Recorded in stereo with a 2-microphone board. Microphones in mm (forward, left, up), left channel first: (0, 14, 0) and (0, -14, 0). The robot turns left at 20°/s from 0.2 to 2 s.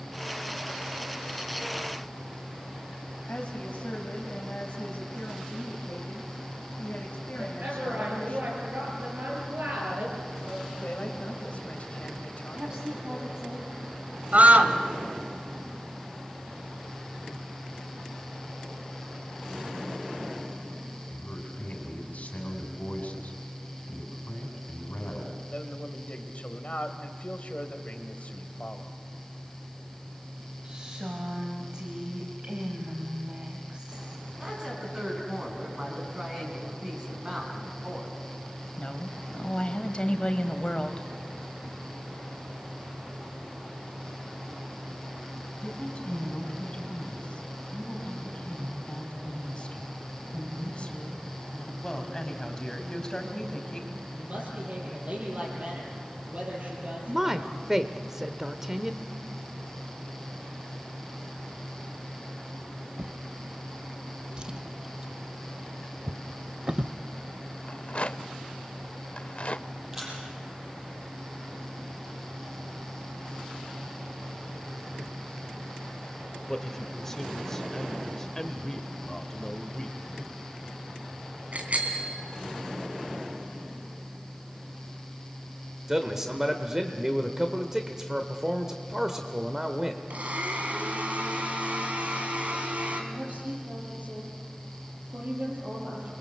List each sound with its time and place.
3.3 s a woman speaking: 50° left (ahead or behind), 2.5 m
7.4 s a woman speaking: 75° right (ahead or behind), 8 m
10.8 s a woman speaking: 50° left (ahead or behind), 2.5 m
12.5 s a woman speaking: 35° right (ahead or behind), 2.5 m
14.3 s a scream: 55° right (ahead or behind), 1.9 m
21.1 s a man speaking: 55° left (ahead or behind), 3 m
25.5 s a man speaking: 50° left (ahead or behind), 1.8 m
30.6 s a woman speaking: 30° right (ahead or behind), 2 m
34.4 s a woman speaking: 30° right (ahead or behind), 4 m
38.8 s a woman speaking: 40° left (ahead or behind), 1.7 m
45.6 s a woman speaking: 40° left (ahead or behind), 4 m
51.8 s a woman speaking: 20° left (ahead or behind), 2.5 m
54.1 s a woman speaking: 50° right (ahead or behind), 9.5 m
57.1 s a woman speaking: 10° right (ahead or behind), 1.0 m
63.0 s a drawer: 30° right (ahead or behind), 0.5 m
67.7 s a rattle: 45° left (ahead or behind), 0.6 m
69.9 s a camera shutter: 15° right (ahead or behind), 8.5 m
76.5 s a man speaking: 15° left (ahead or behind), 1.2 m
81.5 s a bicycle bell: 60° right (ahead or behind), 2.5 m
85.9 s a man speaking: 15° right (ahead or behind), 1.3 m
90.1 s a blender: 55° right (ahead or behind), 3 m
93.1 s a woman speaking: 60° right (ahead or behind), 8.5 m